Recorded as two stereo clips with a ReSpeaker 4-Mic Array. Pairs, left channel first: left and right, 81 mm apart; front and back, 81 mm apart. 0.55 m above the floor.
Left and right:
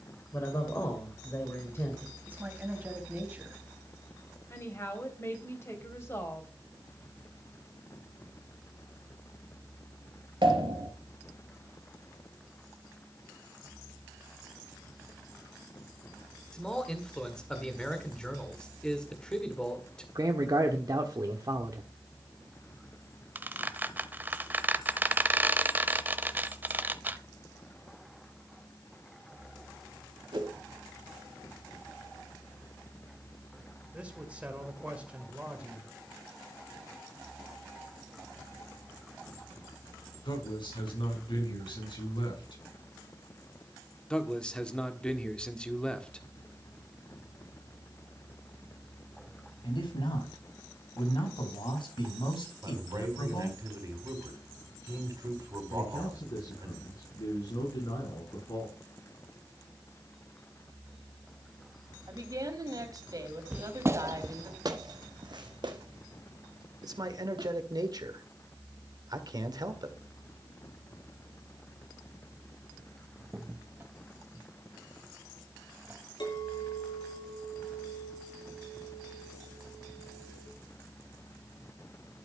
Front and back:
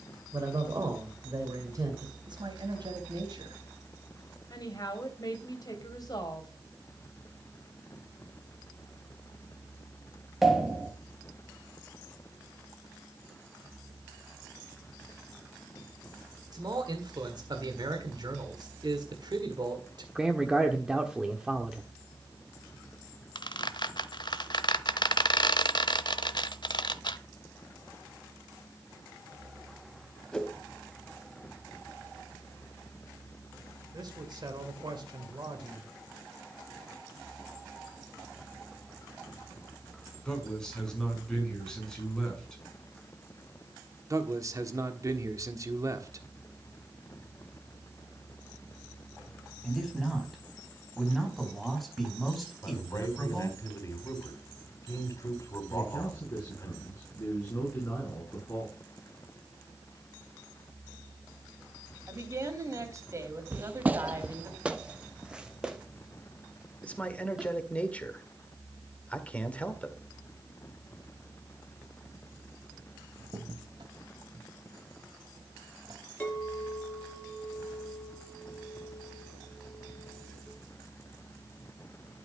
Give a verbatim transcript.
but above all, they were intensive. It's my energetic nature. Anyhow, it made me take a resolve. Small influence of the American journals is attributable to... Graham regarded him doubtfully and followed him. This would settle the question of lodging. Douglas has not been here since you left. Douglas has not been here since you left. And if not, would not the loss be most by the bravery and activity of Rupert? King's troops were brought off. To this occurrence, there is no denial of the fault. I began the next day with another dive into... It's my energetic nature. I can't help it.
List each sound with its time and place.
0.3 s a man speaking: 140° left, 3 m
2.3 s a man speaking: 160° right, 3.5 m
4.5 s a woman speaking: 35° left, 3 m
10.4 s a pop: 90° right, 2.5 m
16.5 s a man speaking: 170° left, 1.7 m
20.1 s a man speaking: 100° right, 1.1 m
23.4 s a squeak: 25° right, 0.7 m
30.3 s a whoosh: 80° right, 1.4 m
33.9 s a man speaking: 165° right, 2 m
40.2 s a man speaking: 85° left, 6.5 m
44.1 s a man speaking: 160° left, 1.4 m
49.6 s a man speaking: 90° left, 5 m
52.6 s a man speaking: 50° right, 4 m
55.7 s a man speaking: 60° left, 5 m
62.1 s a woman speaking: 130° right, 3 m
63.5 s footsteps: 145° right, 0.6 m; by 67.5 s 95° right, 2.5 m
66.8 s a man speaking: 70° right, 1.5 m
73.2 s a crack: 155° right, 1.5 m
76.2 s a clink: 70° left, 6 m